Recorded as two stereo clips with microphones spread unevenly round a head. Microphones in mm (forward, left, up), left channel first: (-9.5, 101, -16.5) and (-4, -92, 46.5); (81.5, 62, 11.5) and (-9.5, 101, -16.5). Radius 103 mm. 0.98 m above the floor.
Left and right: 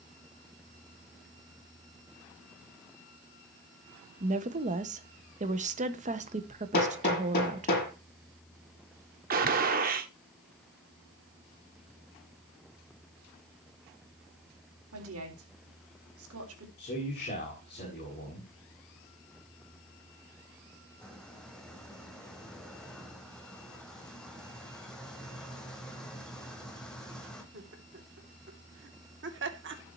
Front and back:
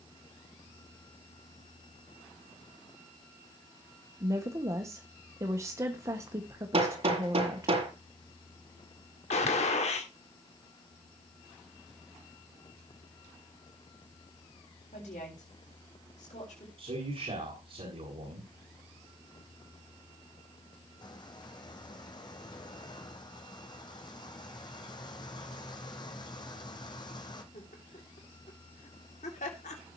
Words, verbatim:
Nevertheless, they were steadfastly purposed to hold out. twenty-eight. Scotch. So you shall, said the old woman.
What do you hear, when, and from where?
4.2 s a woman speaking: 150° right, 1.4 m
6.7 s hammering: 135° left, 6 m
9.3 s a gunshot: 45° right, 1.5 m
14.9 s a woman speaking: 65° right, 4 m
16.8 s a man speaking: 140° left, 7 m
21.0 s a squeak: 5° right, 1.9 m
27.5 s laughter: 50° right, 2.5 m